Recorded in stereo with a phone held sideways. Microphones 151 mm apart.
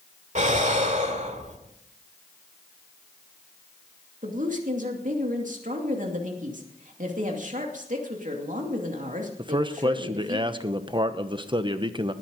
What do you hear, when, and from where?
0.3 s breathing: 50° right (ahead or behind), 1.6 m
4.2 s a woman speaking: 55° right (ahead or behind), 2.5 m
9.4 s a man speaking: 30° right (ahead or behind), 1.0 m